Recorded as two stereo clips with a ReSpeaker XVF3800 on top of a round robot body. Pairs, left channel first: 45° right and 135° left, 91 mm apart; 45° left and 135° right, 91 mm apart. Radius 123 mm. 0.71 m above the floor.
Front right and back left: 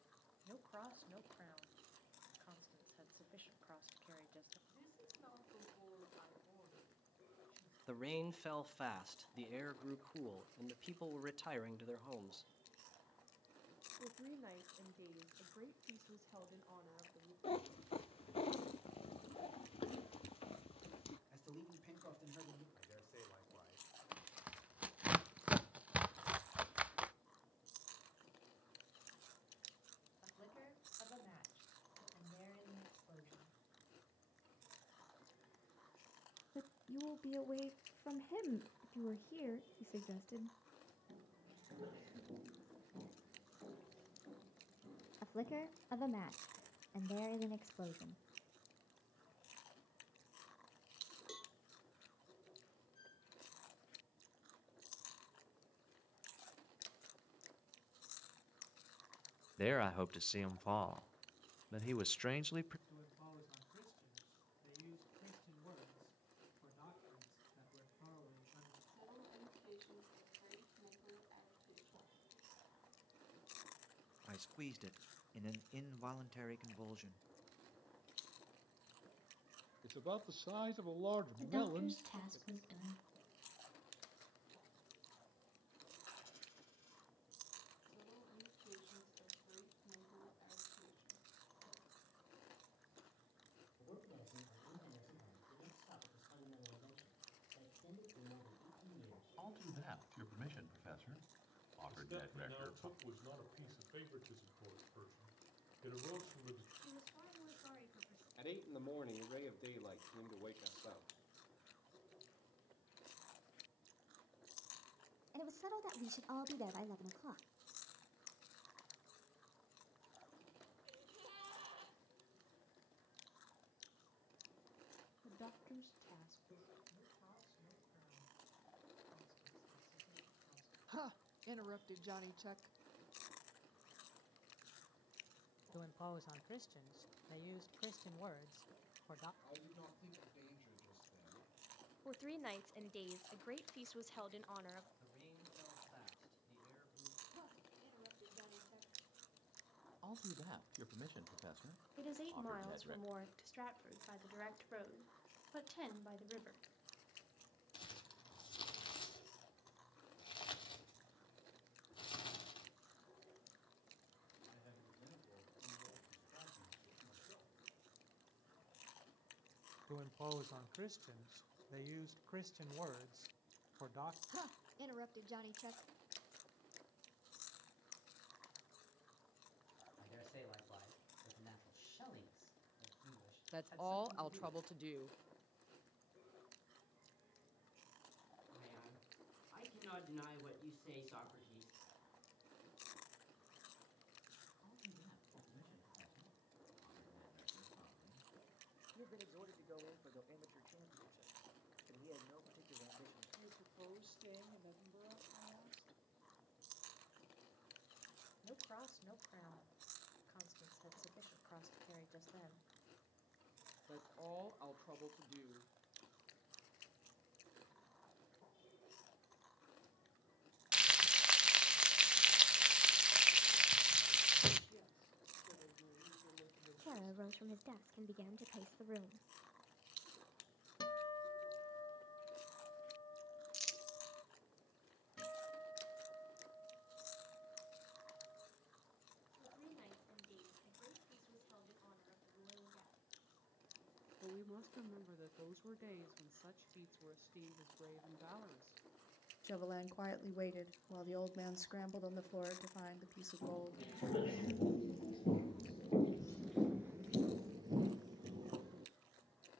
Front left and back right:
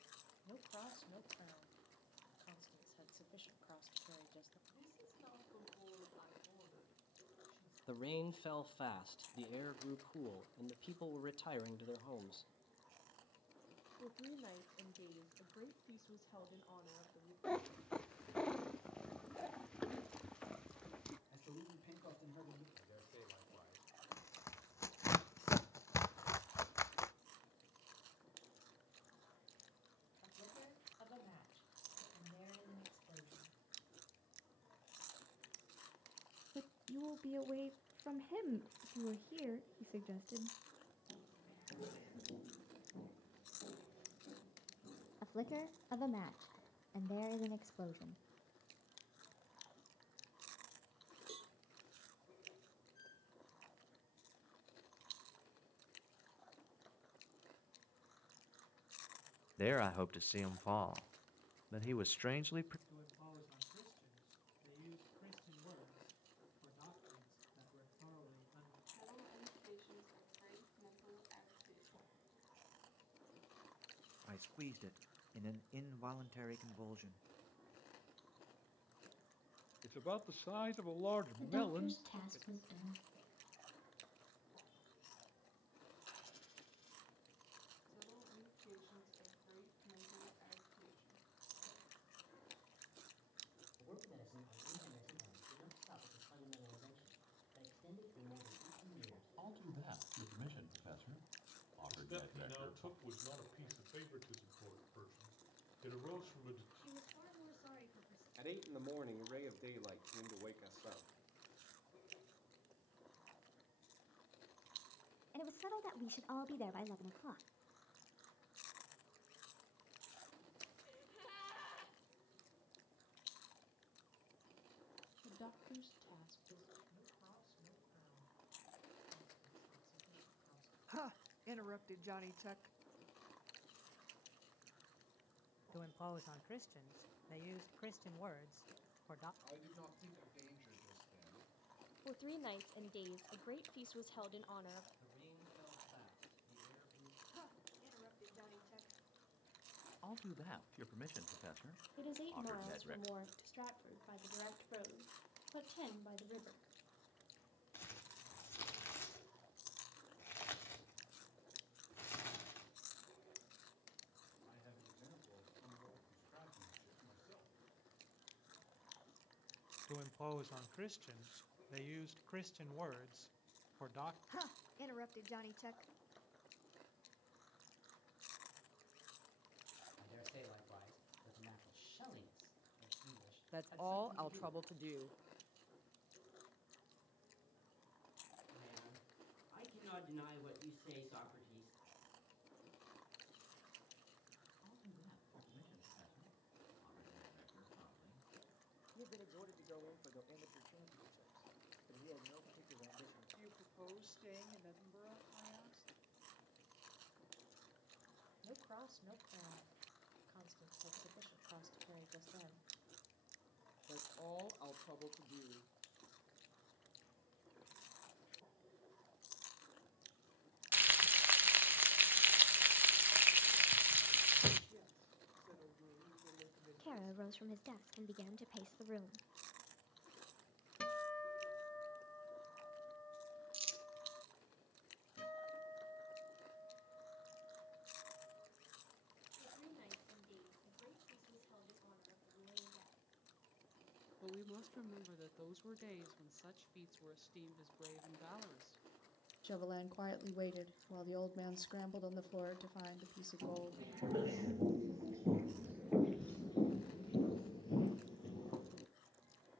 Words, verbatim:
No cross, no crown. Constance had sufficient cross to carry just a... This is not the war I ordered. The rain fell fast, the air grew cool, and the people were retiring to their homes. For three nights and days, a great feast was held in honor of the Reaper. As to Lady Pencroft and her... I dare say likewise. A flicker of a match, and there in an explosion. But you will be away from him if you were here, he suggested. A flicker of a match, and there is an explosion. There I hoped to see him fall, but he was strangely... Pre- Though his powers on Christians, they used Christian words for doctrines that were thoroughly redundant. Several imitations of great mental attitude. I squeezed it in an involuntary convulsion. It's about the size of a large the melon. The doctor's task was done. Several imitations of great mental agitation. The work of Edison on incandescent lamps did not stop at this fundamental invention, but extended for more than eighteen years. I'll do that, with your permission, Professor. The step he now took was not a piece of favoritism toward a person. It arose from a... He was far more sorry for his... At eight in the morning, a ray of daylight came to wake us up. And it was settled that we should all be there by eleven o'clock. The doctor's task was no cross, no crown. Constance had sufficient cross to... Ha! Interrupted Johnny Chuck. To impose on Christians, they used Christian words for doc... I did not think of danger just then. For three nights and days, a great feast was held in honor of... The rain fell fast, the air grew... Ha! Interrupted Johnny Chuck. I'll do that, with your permission, Professor. It is eight miles or more to Stratford by the direct road, but ten by the river. I have an example of unwelcome craftsmanship myself. To impose on Christians, they used Christian words for doc... Ha! Interrupted Johnny Chuck. I dare say likewise that the natural shelliness of English... That's all I'll trouble to do. Ion, I cannot deny what you say, Socrates. I'll do that, with your permission, Professor, offered Ned Rector promptly. He had been exhorted to go in for the amateur championships, but he had no particular ambition. Do you propose staying in Edinburgh? I asked. No cross, no crown. Constance had sufficient cross to carry just then. That's all I'll trouble to do. Yes, said O'Grady with a look of interest. Kara rose from his desk and began to pace the room. For three nights and days, a great feast was held in honor of the royal death. But we must remember that those were days when such feats were esteemed as brave and valorous. Chauvelin quietly waited while the old man scrambled on the floor to find the piece of gold.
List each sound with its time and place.
0.5 s a woman speaking: 65° left, 1.6 m
4.7 s a woman speaking: 30° left, 4.5 m
7.9 s a man speaking: 50° left, 0.9 m
14.0 s a woman speaking: 85° left, 1.6 m
17.4 s a cat meowing: 35° right, 0.7 m
21.3 s a man speaking: 50° left, 4.5 m
22.8 s a man speaking: 15° left, 2.5 m
24.1 s tearing paper: 70° left, 0.6 m
30.2 s a woman speaking: 30° left, 5 m
36.5 s a woman speaking: 85° right, 1.0 m
41.1 s footsteps: 115° left, 2 m; by 46.2 s 30° left, 7.5 m
45.2 s a woman speaking: 5° left, 0.8 m
51.3 s a cowbell: 140° right, 0.7 m
53.0 s a squeak: 5° right, 1.6 m
59.6 s a man speaking: 25° left, 0.6 m
62.9 s a man speaking: 10° left, 9 m
68.9 s a woman speaking: 110° left, 5 m
74.2 s a man speaking: 145° right, 0.9 m
79.8 s a man speaking: 115° left, 0.9 m
81.4 s a woman speaking: 55° left, 5.5 m
86.1 s a dropped coin: 20° left, 9 m
87.9 s a woman speaking: 10° right, 6.5 m
93.8 s a man speaking: 30° right, 4 m
99.4 s a man speaking: 140° right, 2.5 m
101.9 s a man speaking: 85° left, 4 m
106.7 s a woman speaking: 30° left, 7.5 m
108.4 s a man speaking: 80° right, 2.5 m
115.3 s a woman speaking: 100° left, 1.3 m
120.8 s a gasp: 120° left, 3 m
125.2 s a woman speaking: 10° left, 1.9 m
126.9 s a woman speaking: 5° left, 7.5 m
130.9 s a woman speaking: 170° left, 0.8 m
135.7 s a man speaking: 10° right, 0.7 m
139.4 s a man speaking: 35° right, 3.5 m
142.1 s a woman speaking: 45° left, 0.7 m
145.0 s a man speaking: 40° left, 5 m
147.3 s a woman speaking: 110° left, 3 m
150.0 s a man speaking: 115° left, 1.0 m
152.0 s a woman speaking: 45° left, 2 m
157.7 s crumpling: 20° right, 2 m
164.4 s a man speaking: 15° right, 6 m
169.9 s a man speaking: 140° left, 1.1 m
174.3 s a woman speaking: 100° left, 1.1 m
180.0 s a man speaking: 10° left, 6.5 m
183.5 s a woman speaking: 160° right, 0.5 m
188.5 s a man speaking: 40° left, 7.5 m
194.6 s a man speaking: 5° left, 7.5 m
198.9 s a man speaking: 85° left, 1.7 m
203.4 s a woman speaking: 145° left, 1.8 m
208.4 s a woman speaking: 100° right, 2 m
213.9 s a woman speaking: 70° left, 1.3 m
220.7 s frying: 160° right, 1.1 m
224.7 s a woman speaking: 70° right, 2.5 m
226.8 s a woman speaking: 120° left, 0.8 m
230.8 s a guitar: 30° right, 0.8 m
233.5 s crumpling: 130° right, 1.6 m
235.2 s a guitar: 35° left, 7.5 m
239.4 s a woman speaking: 35° left, 7.5 m
244.2 s a woman speaking: 140° left, 1.0 m
249.4 s a woman speaking: 10° left, 1.2 m
253.4 s footsteps: 80° right, 2.0 m; by 258.9 s 90° left, 1.7 m